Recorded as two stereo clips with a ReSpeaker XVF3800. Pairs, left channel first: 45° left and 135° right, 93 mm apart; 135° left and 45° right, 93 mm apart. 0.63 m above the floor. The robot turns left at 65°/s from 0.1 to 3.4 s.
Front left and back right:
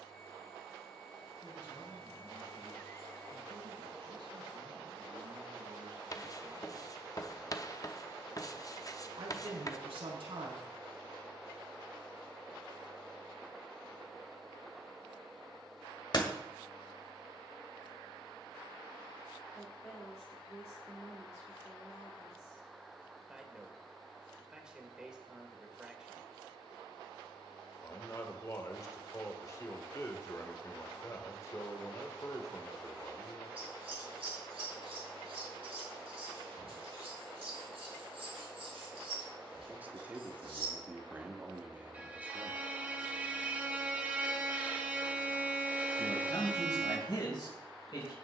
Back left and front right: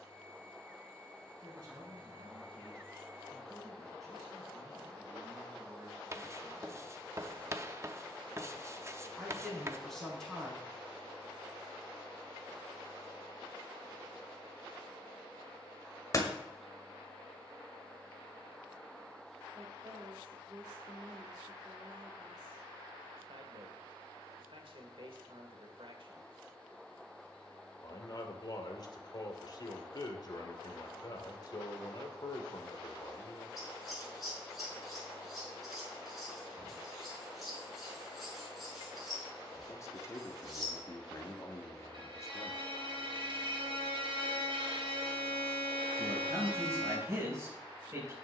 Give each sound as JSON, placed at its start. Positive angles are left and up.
{"t": 1.4, "sound": "a man speaking", "azimuth_deg": -5, "distance_m": 5.0}
{"t": 6.1, "sound": "writing", "azimuth_deg": 5, "distance_m": 0.6}
{"t": 9.2, "sound": "a man speaking", "azimuth_deg": -140, "distance_m": 4.5}
{"t": 16.1, "sound": "a door slam", "azimuth_deg": 85, "distance_m": 1.7}
{"t": 19.6, "sound": "a woman speaking", "azimuth_deg": -10, "distance_m": 1.6}
{"t": 23.3, "sound": "a man speaking", "azimuth_deg": -55, "distance_m": 2.0}
{"t": 27.8, "sound": "a man speaking", "azimuth_deg": 100, "distance_m": 1.9}
{"t": 33.6, "sound": "scissors", "azimuth_deg": -130, "distance_m": 5.0}
{"t": 39.7, "sound": "a man speaking", "azimuth_deg": 165, "distance_m": 1.3}
{"t": 41.9, "sound": "a violin", "azimuth_deg": -60, "distance_m": 2.5}
{"t": 46.0, "sound": "a man speaking", "azimuth_deg": 15, "distance_m": 4.0}